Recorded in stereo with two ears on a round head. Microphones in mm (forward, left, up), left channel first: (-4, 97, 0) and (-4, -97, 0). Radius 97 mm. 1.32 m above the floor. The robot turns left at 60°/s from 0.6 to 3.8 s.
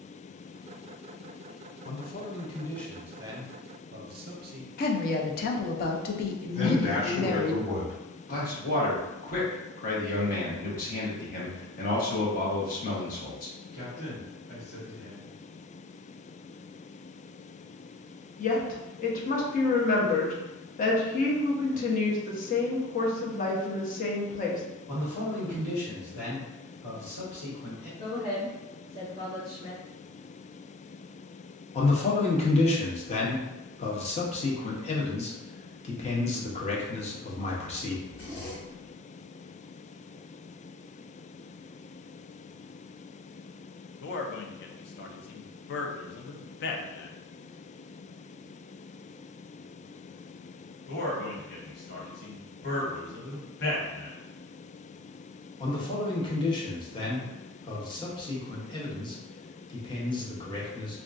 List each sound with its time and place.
1.9 s a man speaking: 65° left, 0.6 m; by 4.7 s 50° right, 0.6 m
4.8 s a woman speaking: 45° left (ahead or behind), 0.5 m
6.5 s a man speaking: 25° left (ahead or behind), 1.8 m
8.3 s a man speaking: 45° left (ahead or behind), 1.1 m
13.7 s a man speaking: 60° left (ahead or behind), 1.7 m
18.4 s a woman speaking: 40° left (ahead or behind), 0.8 m
24.9 s a man speaking: 65° left (ahead or behind), 1.6 m
28.0 s a woman speaking: 25° left (ahead or behind), 1.2 m
31.8 s a man speaking: 30° left (ahead or behind), 0.8 m
38.1 s a zipper: 15° left (ahead or behind), 1.5 m
44.0 s a man speaking: 55° left (ahead or behind), 0.5 m
50.9 s a man speaking: 50° left (ahead or behind), 1.2 m
55.6 s a man speaking: 20° left (ahead or behind), 0.9 m